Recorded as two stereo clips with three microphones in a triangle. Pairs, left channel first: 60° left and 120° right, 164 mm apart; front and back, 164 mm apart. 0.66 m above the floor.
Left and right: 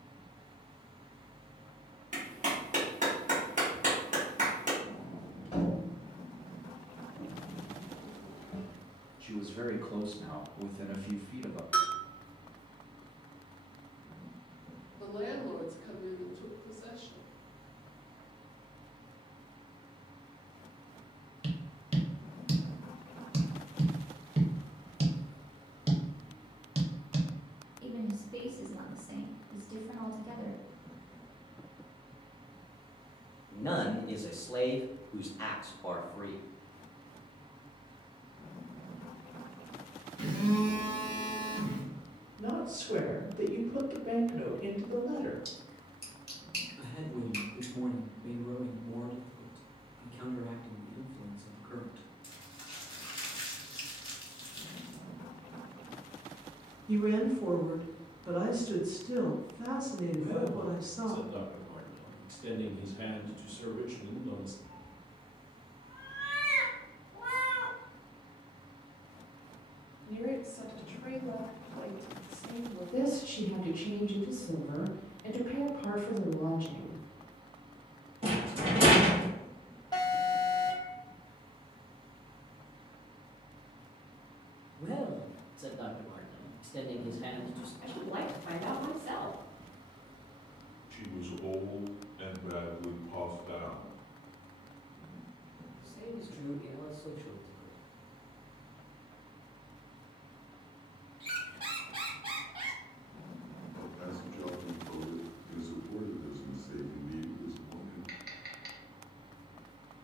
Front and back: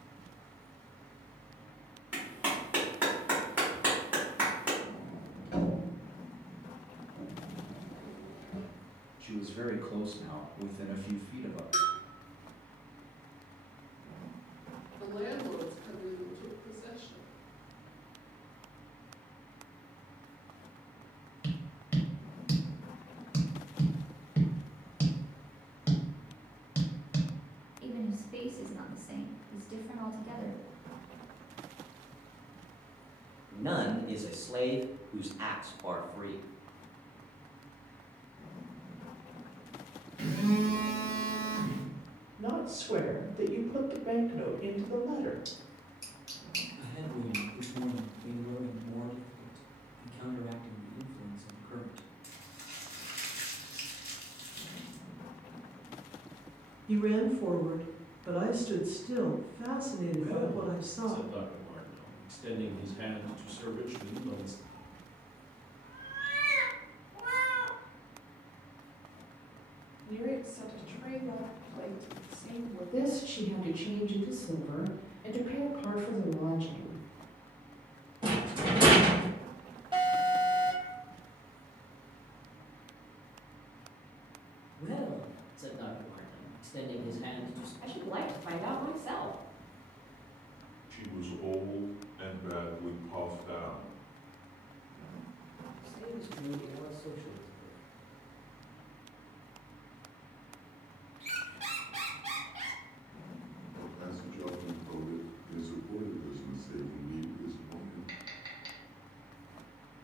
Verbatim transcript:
She was very close now, within a few feet of us. The landlords come in and took possession. Even his face is not the same. He's different altogether. None is a slave whose acts are free. Not swear that you put the banknote into the letter. A headwind this morning been growing more difficult and counteracting the influence of the current. He ran forward, but I stood still, fascinated well, by what I saw. Said Doctor Martin, extending his hand to Sir Richmond noticed. Lyric set a tray black plate same with this she had to change into silver and to pay a part for the lodging. Well, said Doctor Martin, extending his hand to I should like to find out myself. She was old and badly puffed out. Same is true in all social.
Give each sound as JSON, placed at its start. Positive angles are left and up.
{"t": 2.1, "sound": "a clap", "azimuth_deg": -105, "distance_m": 1.2}
{"t": 4.8, "sound": "a sliding door", "azimuth_deg": 5, "distance_m": 0.8}
{"t": 9.2, "sound": "a man speaking", "azimuth_deg": -155, "distance_m": 0.7}
{"t": 11.7, "sound": "a bell", "azimuth_deg": -20, "distance_m": 0.6}
{"t": 15.0, "sound": "a woman speaking", "azimuth_deg": 75, "distance_m": 1.0}
{"t": 21.4, "sound": "tapping", "azimuth_deg": -75, "distance_m": 0.6}
{"t": 27.8, "sound": "a woman speaking", "azimuth_deg": -110, "distance_m": 1.0}
{"t": 33.5, "sound": "a man speaking", "azimuth_deg": 115, "distance_m": 0.7}
{"t": 40.2, "sound": "a phone buzzing", "azimuth_deg": -75, "distance_m": 1.5}
{"t": 42.4, "sound": "a woman speaking", "azimuth_deg": -145, "distance_m": 1.1}
{"t": 45.5, "sound": "a splash", "azimuth_deg": -115, "distance_m": 1.4}
{"t": 46.8, "sound": "a man speaking", "azimuth_deg": 165, "distance_m": 1.1}
{"t": 52.2, "sound": "crumpling", "azimuth_deg": -5, "distance_m": 0.9}
{"t": 56.9, "sound": "a woman speaking", "azimuth_deg": -115, "distance_m": 0.7}
{"t": 60.1, "sound": "a man speaking", "azimuth_deg": -105, "distance_m": 1.6}
{"t": 64.6, "sound": "a cat meowing", "azimuth_deg": 170, "distance_m": 1.6}
{"t": 70.0, "sound": "a woman speaking", "azimuth_deg": 100, "distance_m": 1.2}
{"t": 72.9, "sound": "a woman speaking", "azimuth_deg": 50, "distance_m": 0.9}
{"t": 78.2, "sound": "a rattle", "azimuth_deg": -140, "distance_m": 0.9}
{"t": 79.9, "sound": "an alarm", "azimuth_deg": 120, "distance_m": 0.7}
{"t": 84.8, "sound": "a man speaking", "azimuth_deg": -50, "distance_m": 0.8}
{"t": 87.8, "sound": "a woman speaking", "azimuth_deg": -115, "distance_m": 1.8}
{"t": 90.9, "sound": "a man speaking", "azimuth_deg": 100, "distance_m": 1.3}
{"t": 95.7, "sound": "a man speaking", "azimuth_deg": 80, "distance_m": 1.5}
{"t": 101.2, "sound": "a squeak", "azimuth_deg": -160, "distance_m": 0.5}
{"t": 103.8, "sound": "a man speaking", "azimuth_deg": 125, "distance_m": 1.0}
{"t": 108.1, "sound": "tapping", "azimuth_deg": -120, "distance_m": 0.5}